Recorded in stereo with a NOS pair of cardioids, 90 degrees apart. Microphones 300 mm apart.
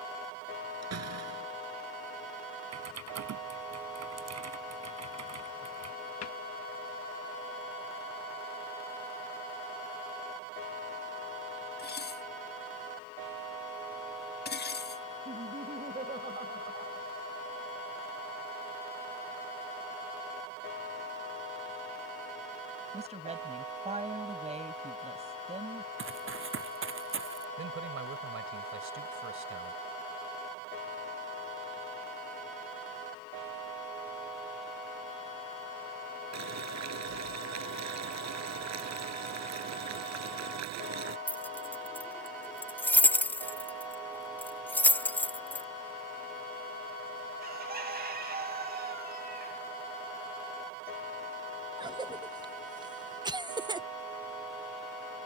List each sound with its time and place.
0.8 s a door slam: 60° right
2.7 s typing on a keyboard: 60° right
6.2 s a cupboard door: 60° left
11.8 s dishes clattering: 35° left
15.2 s laughter: 25° right
22.9 s a woman speaking: 20° right
26.0 s running footsteps: 45° right
27.6 s a man speaking: 45° right
36.3 s boiling: 60° right
41.3 s keys jangling: 5° left
47.4 s a bird: 30° right
51.8 s a cough: 15° right